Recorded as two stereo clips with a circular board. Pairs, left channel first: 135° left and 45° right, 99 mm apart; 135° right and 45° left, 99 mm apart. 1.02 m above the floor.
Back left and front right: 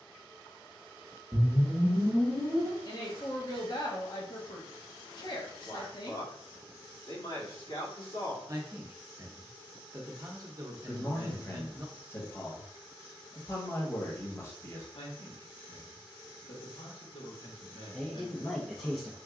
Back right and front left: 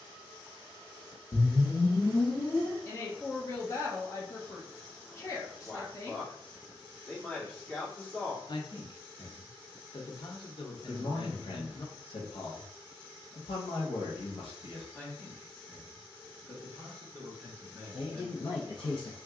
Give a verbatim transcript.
In a four-wheel battle, I prefer chairs, Black I think. Box. They might have scalped us all. I think, friend, that the task of the lieutenant... Good morning, friend, said Paul. Upon my word, you must be a... I think, friend, that the task of the lieutenant... They didn't like the taste of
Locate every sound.
1.3 s a whoosh: 90° right, 0.9 m
2.9 s a woman speaking: 170° left, 1.1 m
5.7 s a man speaking: 160° left, 2 m
8.5 s a man speaking: 100° right, 0.8 m
10.9 s a man speaking: 160° right, 1.3 m
14.9 s a man speaking: 150° left, 1.6 m
17.9 s a man speaking: 140° right, 0.5 m